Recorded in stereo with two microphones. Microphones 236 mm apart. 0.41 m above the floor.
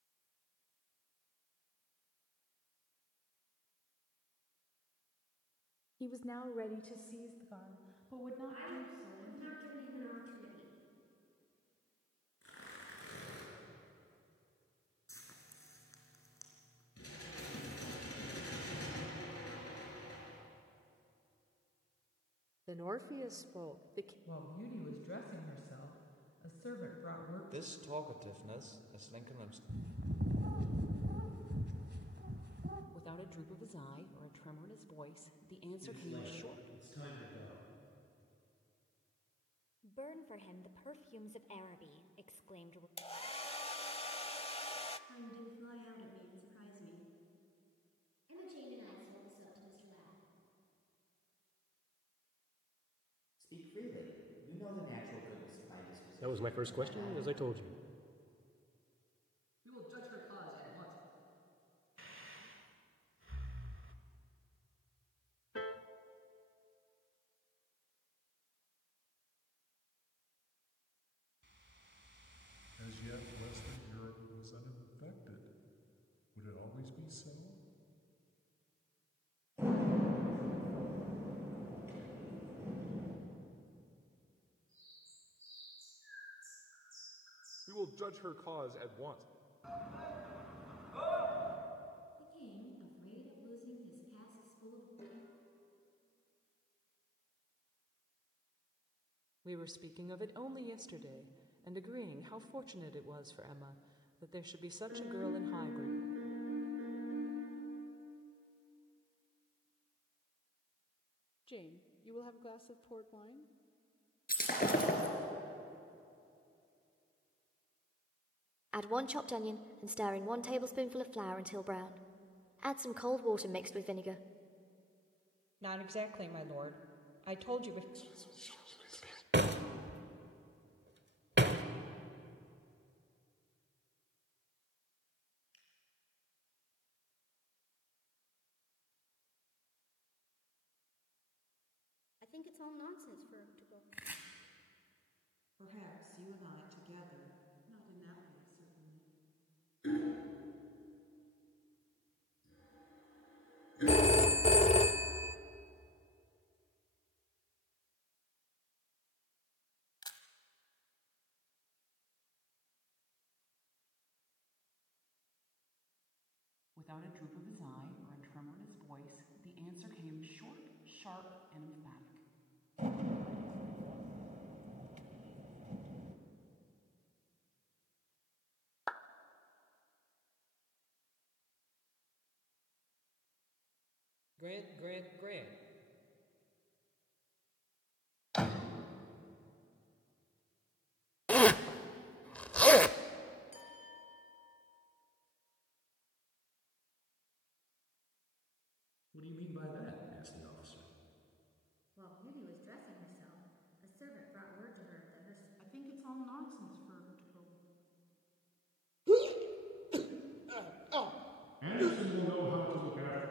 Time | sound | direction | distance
6.0 | a woman speaking | 20° left (ahead or behind) | 0.8 m
8.5 | a woman speaking | 80° right | 9.5 m
12.4 | tearing paper | 75° left (ahead or behind) | 6.5 m
15.1 | frying | 10° left (ahead or behind) | 3.5 m
17.0 | dishes clattering | 80° left | 5 m
22.7 | a woman speaking | 15° right (ahead or behind) | 0.8 m
24.3 | a woman speaking | 60° left (ahead or behind) | 1.9 m
27.5 | a man speaking | 30° right (ahead or behind) | 1.8 m
29.7 | a bird | 45° right (ahead or behind) | 1.6 m
32.9 | a woman speaking | 25° left (ahead or behind) | 1.3 m
35.8 | a man speaking | 50° left (ahead or behind) | 7 m
39.8 | a woman speaking | 30° left (ahead or behind) | 1.0 m
43.0 | a hair dryer | 25° left (ahead or behind) | 0.7 m
45.1 | a woman speaking | 75° left (ahead or behind) | 5 m
48.3 | a woman speaking | 80° right | 8 m
53.4 | a man speaking | 15° left (ahead or behind) | 9 m
56.2 | a man speaking | 20° right (ahead or behind) | 0.9 m
59.6 | a man speaking | 75° right (ahead or behind) | 5 m
62.0 | breathing | 60° right (ahead or behind) | 1.4 m
65.5 | a piano | 80° left | 0.9 m
71.4 | a whoosh | 50° right (ahead or behind) | 2.5 m
72.8 | a man speaking | 60° left (ahead or behind) | 2.5 m
79.6 | a door slam | 10° right (ahead or behind) | 8 m
84.7 | a bird | 55° right (ahead or behind) | 9.5 m
87.7 | a man speaking | 15° right (ahead or behind) | 0.8 m
89.6 | a shout | centre (ahead or behind) | 5 m
92.2 | a woman speaking | 70° left (ahead or behind) | 6 m
95.0 | a snare drum | 25° left (ahead or behind) | 7 m
99.5 | a woman speaking | 15° right (ahead or behind) | 1.0 m
104.9 | a piano | 60° right (ahead or behind) | 6.5 m
111.5 | a woman speaking | 25° left (ahead or behind) | 0.7 m
114.3 | breaking glass | 40° left (ahead or behind) | 3 m
118.7 | a woman speaking | 5° right (ahead or behind) | 0.8 m
125.6 | a woman speaking | 25° right (ahead or behind) | 1.4 m
128.0 | whispering | 5° left (ahead or behind) | 1.0 m
129.3 | a door slam | 50° right (ahead or behind) | 1.0 m
135.5 | a finger snap | 80° left | 6 m
142.2 | a woman speaking | 40° left (ahead or behind) | 1.4 m
143.9 | chopping | 10° right (ahead or behind) | 2.5 m
145.6 | a woman speaking | 25° right (ahead or behind) | 5 m
147.7 | a woman speaking | 65° right (ahead or behind) | 4.5 m
149.8 | hammering | 60° left (ahead or behind) | 4.5 m
153.9 | a phone ringing | 30° left (ahead or behind) | 0.7 m
160.0 | a camera shutter | 20° left (ahead or behind) | 1.3 m
166.8 | a woman speaking | 5° right (ahead or behind) | 3 m
172.8 | a door slam | 30° right (ahead or behind) | 1.7 m
178.9 | a clap | 5° left (ahead or behind) | 0.7 m
184.4 | a man speaking | 35° right (ahead or behind) | 1.7 m
188.3 | a door slam | 5° left (ahead or behind) | 1.8 m
191.3 | a zipper | 5° left (ahead or behind) | 0.6 m
193.5 | a clink | 30° left (ahead or behind) | 5.5 m
199.1 | a man speaking | 75° left (ahead or behind) | 5 m
202.0 | a woman speaking | 10° right (ahead or behind) | 5.5 m
205.6 | a woman speaking | 5° left (ahead or behind) | 4.5 m
209.1 | a shout | 25° right (ahead or behind) | 1.2 m
211.6 | a man speaking | 70° right (ahead or behind) | 4 m